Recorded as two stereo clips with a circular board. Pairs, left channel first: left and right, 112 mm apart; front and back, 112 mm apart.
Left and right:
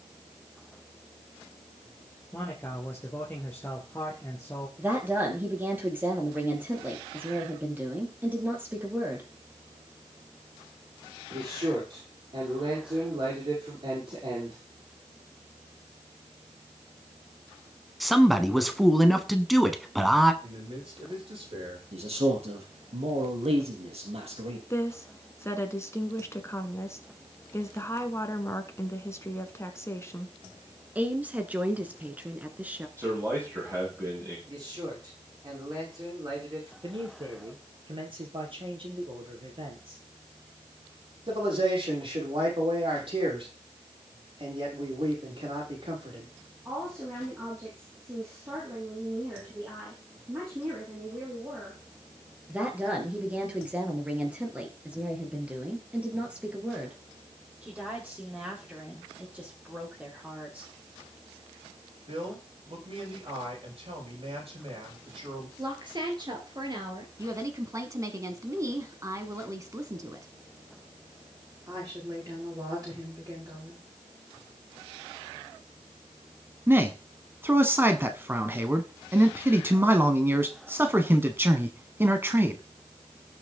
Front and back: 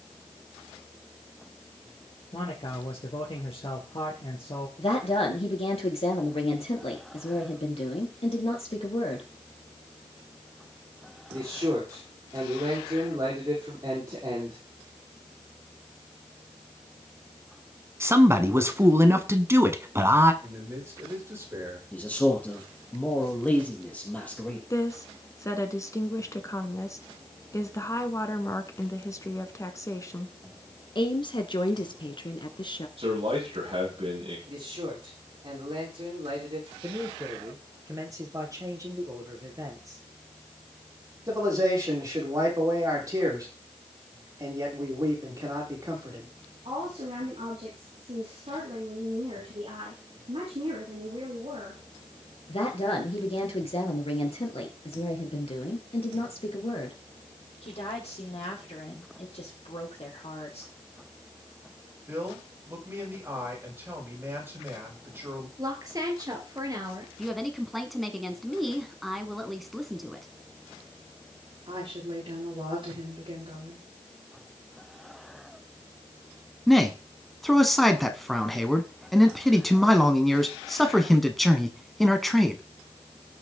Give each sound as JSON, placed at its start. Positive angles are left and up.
{"t": 2.3, "sound": "a man speaking", "azimuth_deg": 20, "distance_m": 2.5}
{"t": 4.8, "sound": "a woman speaking", "azimuth_deg": -20, "distance_m": 4.5}
{"t": 11.3, "sound": "a man speaking", "azimuth_deg": -130, "distance_m": 7.5}
{"t": 18.0, "sound": "a man speaking", "azimuth_deg": 180, "distance_m": 1.1}
{"t": 20.4, "sound": "a man speaking", "azimuth_deg": -115, "distance_m": 6.0}
{"t": 21.9, "sound": "a man speaking", "azimuth_deg": -75, "distance_m": 3.5}
{"t": 24.7, "sound": "a woman speaking", "azimuth_deg": 40, "distance_m": 1.6}
{"t": 30.9, "sound": "a woman speaking", "azimuth_deg": -20, "distance_m": 1.6}
{"t": 33.0, "sound": "a man speaking", "azimuth_deg": -150, "distance_m": 5.5}
{"t": 34.5, "sound": "a man speaking", "azimuth_deg": -140, "distance_m": 10.0}
{"t": 36.8, "sound": "a man speaking", "azimuth_deg": -125, "distance_m": 3.5}
{"t": 41.3, "sound": "a man speaking", "azimuth_deg": -125, "distance_m": 6.5}
{"t": 46.6, "sound": "a woman speaking", "azimuth_deg": -155, "distance_m": 7.5}
{"t": 52.5, "sound": "a woman speaking", "azimuth_deg": -10, "distance_m": 3.5}
{"t": 57.6, "sound": "a woman speaking", "azimuth_deg": -10, "distance_m": 5.0}
{"t": 62.1, "sound": "a man speaking", "azimuth_deg": -115, "distance_m": 5.5}
{"t": 65.6, "sound": "a woman speaking", "azimuth_deg": -130, "distance_m": 3.0}
{"t": 67.2, "sound": "a woman speaking", "azimuth_deg": -90, "distance_m": 1.4}
{"t": 71.7, "sound": "a woman speaking", "azimuth_deg": -145, "distance_m": 10.0}
{"t": 76.7, "sound": "a man speaking", "azimuth_deg": -85, "distance_m": 1.1}